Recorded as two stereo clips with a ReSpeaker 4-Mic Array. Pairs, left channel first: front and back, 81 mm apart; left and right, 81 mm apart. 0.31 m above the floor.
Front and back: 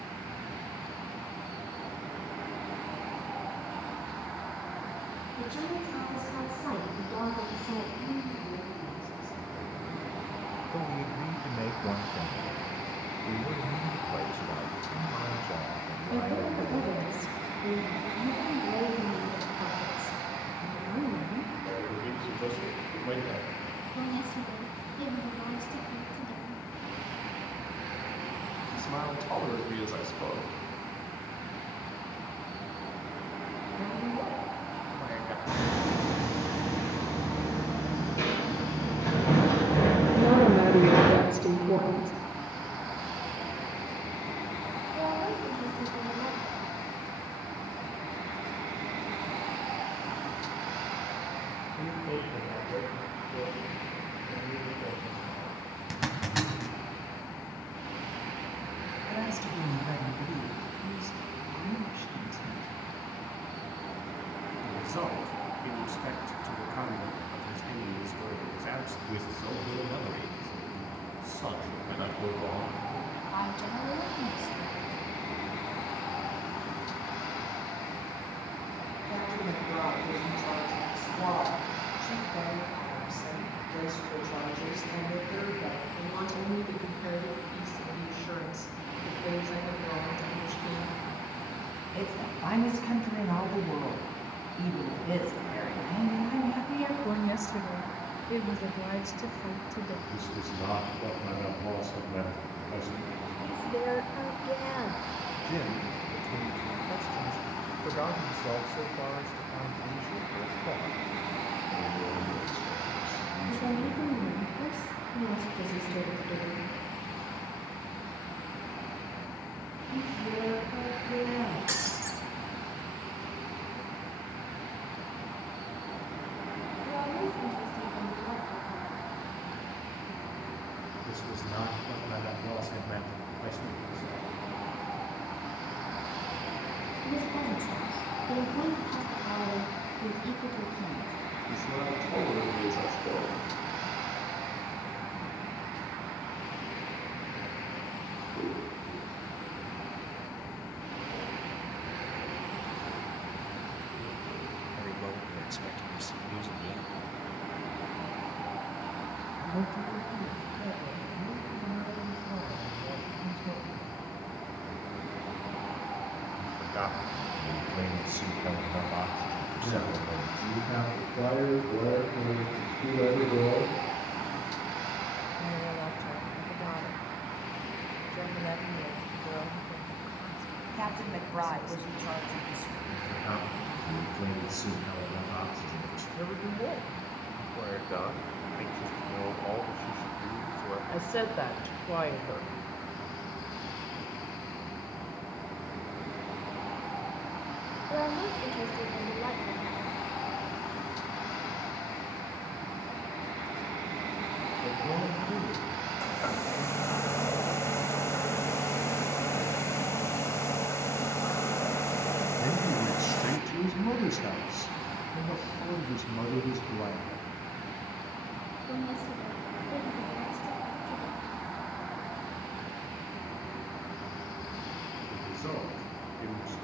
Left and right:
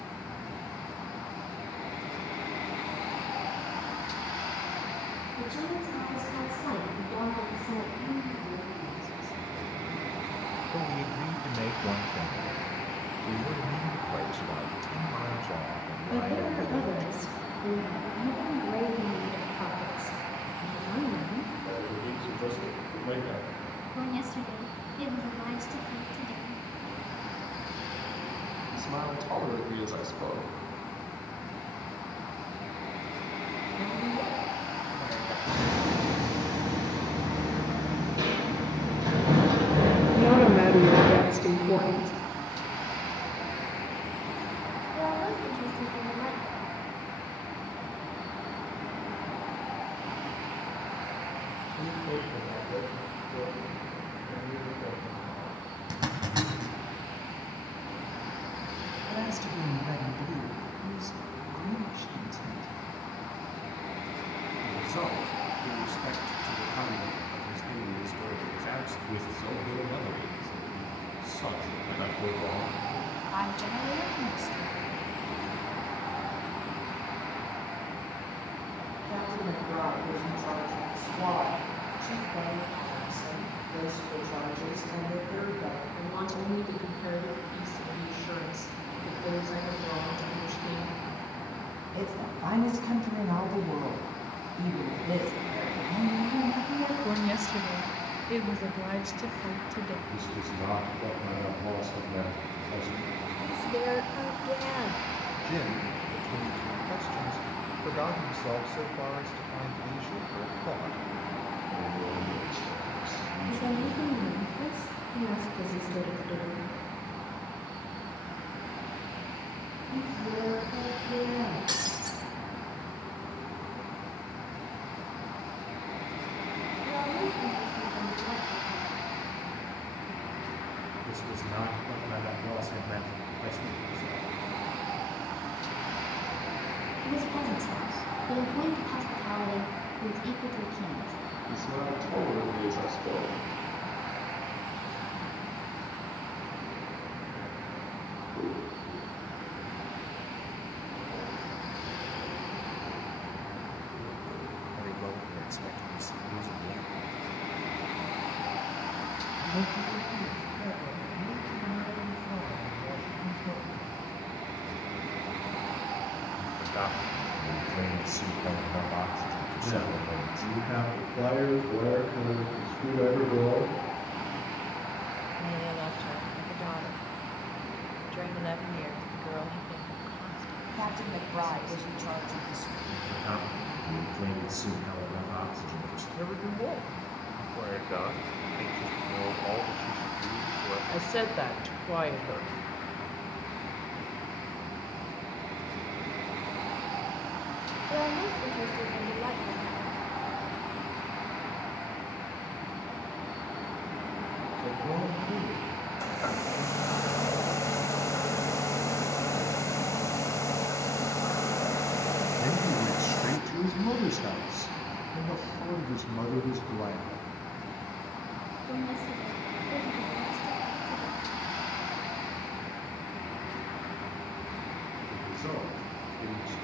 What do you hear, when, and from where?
5.4 s a woman speaking: 65° left, 5 m; by 7.8 s 75° left, 2 m
8.0 s a woman speaking: 5° left, 7 m
10.7 s a man speaking: straight ahead, 0.9 m
16.1 s a woman speaking: 165° left, 5 m
21.6 s a man speaking: 70° left, 7 m
23.9 s a woman speaking: 10° right, 3 m
28.7 s a man speaking: 75° right, 2.5 m
33.8 s a man speaking: 115° left, 3 m
35.5 s hammering: 50° right, 7.5 m
40.1 s a woman speaking: 165° left, 5 m
45.0 s a woman speaking: 170° left, 2.5 m
51.8 s a man speaking: 45° left, 4 m
55.9 s a zipper: 95° right, 2.5 m
59.1 s a woman speaking: 130° right, 2.5 m
64.6 s a man speaking: 130° left, 2 m
69.1 s a man speaking: 125° left, 3 m
73.3 s a woman speaking: straight ahead, 1.9 m
79.0 s a woman speaking: 30° right, 10 m
85.9 s a woman speaking: 45° left, 4.5 m
91.9 s a woman speaking: 70° right, 2.5 m
97.0 s a woman speaking: 10° right, 1.0 m
100.1 s a man speaking: 55° right, 9.5 m
103.4 s a woman speaking: 15° right, 1.0 m
105.4 s a man speaking: 20° left, 1.2 m
111.7 s a man speaking: 75° right, 9 m
113.5 s a woman speaking: 20° left, 4.5 m
119.9 s a woman speaking: 90° right, 3.5 m
121.7 s breaking glass: 120° right, 2 m
126.8 s a woman speaking: 25° right, 5 m
131.1 s a man speaking: 40° right, 3.5 m
137.1 s a woman speaking: 5° left, 3.5 m
141.5 s a man speaking: 55° right, 4 m
148.3 s scissors: 5° right, 9.5 m
154.8 s a man speaking: 85° left, 1.0 m
159.4 s a man speaking: 135° left, 4 m
166.4 s a man speaking: 125° left, 1.9 m
169.6 s a man speaking: 10° left, 6.5 m
175.4 s a woman speaking: 15° left, 1.0 m
180.8 s a woman speaking: 115° right, 1.9 m
182.9 s a man speaking: 45° right, 3.5 m
186.2 s a man speaking: 30° left, 0.9 m
190.9 s a woman speaking: 20° left, 1.1 m
197.9 s a woman speaking: 55° right, 1.1 m
204.5 s a man speaking: 80° right, 7 m
206.0 s a hair dryer: 45° left, 0.6 m
212.4 s a man speaking: 40° left, 1.8 m
218.7 s a woman speaking: 45° left, 1.4 m
225.1 s a man speaking: 55° right, 3.5 m